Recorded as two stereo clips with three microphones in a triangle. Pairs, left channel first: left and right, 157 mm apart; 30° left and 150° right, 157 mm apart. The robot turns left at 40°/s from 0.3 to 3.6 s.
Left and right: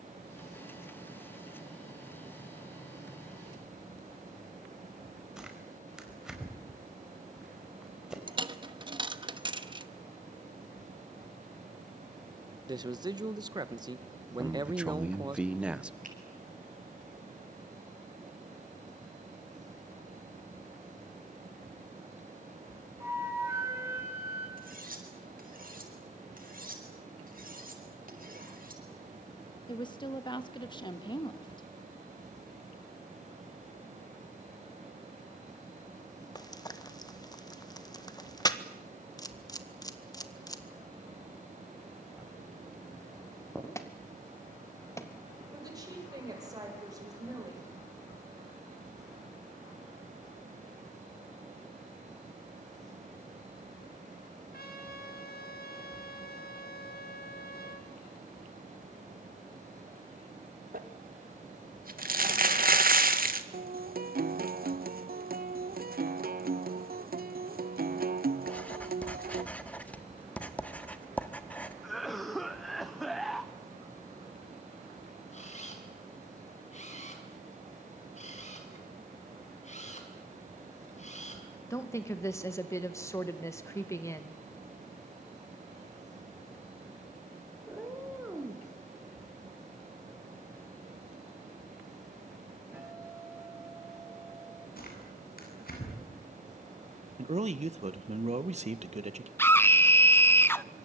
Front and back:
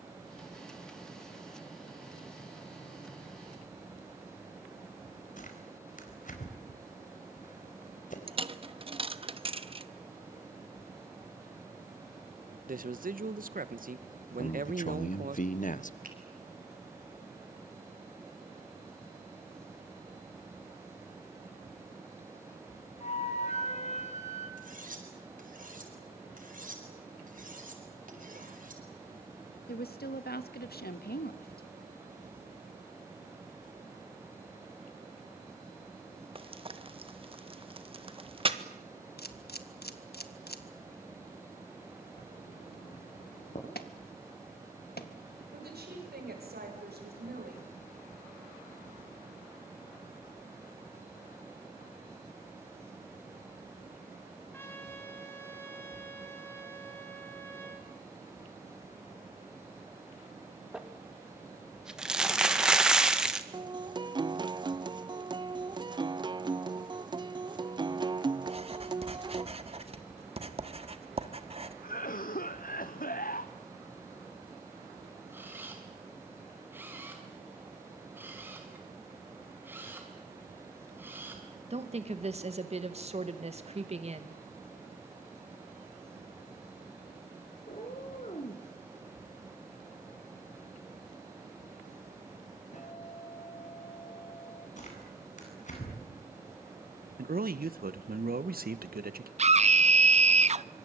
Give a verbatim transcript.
This residual discrepancy when every known cause v nasp. There was still a basket of champagne left. Don't think of this as a bit of sordidness creeping in. In early youthhood, Monroe received a good education.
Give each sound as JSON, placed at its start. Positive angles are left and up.
{"t": 5.4, "sound": "tearing paper", "azimuth_deg": -5, "distance_m": 4.5}
{"t": 8.3, "sound": "a dropped coin", "azimuth_deg": -125, "distance_m": 1.1}
{"t": 12.7, "sound": "a man speaking", "azimuth_deg": -150, "distance_m": 1.1}
{"t": 14.4, "sound": "a man speaking", "azimuth_deg": -5, "distance_m": 1.3}
{"t": 16.0, "sound": "a finger snap", "azimuth_deg": -125, "distance_m": 5.0}
{"t": 23.0, "sound": "a flute", "azimuth_deg": -15, "distance_m": 7.0}
{"t": 24.6, "sound": "cutlery clinking", "azimuth_deg": -120, "distance_m": 5.5}
{"t": 29.7, "sound": "a woman speaking", "azimuth_deg": 30, "distance_m": 2.0}
{"t": 36.4, "sound": "frying", "azimuth_deg": 155, "distance_m": 1.7}
{"t": 39.2, "sound": "a camera shutter", "azimuth_deg": 25, "distance_m": 1.8}
{"t": 42.2, "sound": "writing", "azimuth_deg": 0, "distance_m": 8.0}
{"t": 43.8, "sound": "an alarm", "azimuth_deg": 20, "distance_m": 2.0}
{"t": 45.5, "sound": "a woman speaking", "azimuth_deg": -155, "distance_m": 9.0}
{"t": 54.5, "sound": "a trumpet", "azimuth_deg": 105, "distance_m": 5.0}
{"t": 60.7, "sound": "crumpling", "azimuth_deg": -65, "distance_m": 2.0}
{"t": 63.5, "sound": "a guitar", "azimuth_deg": -90, "distance_m": 0.6}
{"t": 68.5, "sound": "writing", "azimuth_deg": 170, "distance_m": 1.6}
{"t": 71.8, "sound": "a cough", "azimuth_deg": 0, "distance_m": 0.9}
{"t": 75.3, "sound": "a camera shutter", "azimuth_deg": 135, "distance_m": 5.0}
{"t": 81.7, "sound": "a woman speaking", "azimuth_deg": 165, "distance_m": 2.5}
{"t": 87.7, "sound": "a cat meowing", "azimuth_deg": -10, "distance_m": 3.5}
{"t": 92.7, "sound": "a guitar", "azimuth_deg": -15, "distance_m": 9.5}
{"t": 94.8, "sound": "tearing paper", "azimuth_deg": 70, "distance_m": 8.5}
{"t": 97.2, "sound": "a man speaking", "azimuth_deg": -135, "distance_m": 1.3}
{"t": 99.4, "sound": "a scream", "azimuth_deg": 165, "distance_m": 0.8}